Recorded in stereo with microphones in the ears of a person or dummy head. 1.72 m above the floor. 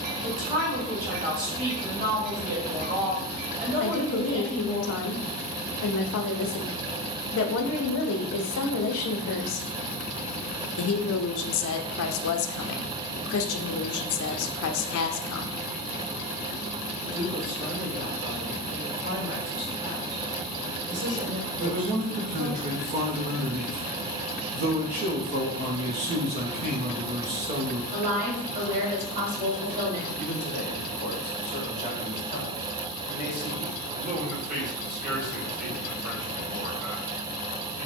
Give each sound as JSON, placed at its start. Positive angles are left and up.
{"t": 0.1, "sound": "a woman speaking", "side_deg": -45, "distance_m": 2.0}
{"t": 3.8, "sound": "a woman speaking", "side_deg": 70, "distance_m": 0.8}
{"t": 10.8, "sound": "a woman speaking", "side_deg": 75, "distance_m": 0.6}
{"t": 17.0, "sound": "a woman speaking", "side_deg": -60, "distance_m": 2.5}
{"t": 21.6, "sound": "a man speaking", "side_deg": -40, "distance_m": 0.7}
{"t": 27.9, "sound": "a woman speaking", "side_deg": -40, "distance_m": 2.0}
{"t": 30.1, "sound": "a man speaking", "side_deg": 35, "distance_m": 1.2}
{"t": 33.9, "sound": "a man speaking", "side_deg": -55, "distance_m": 2.5}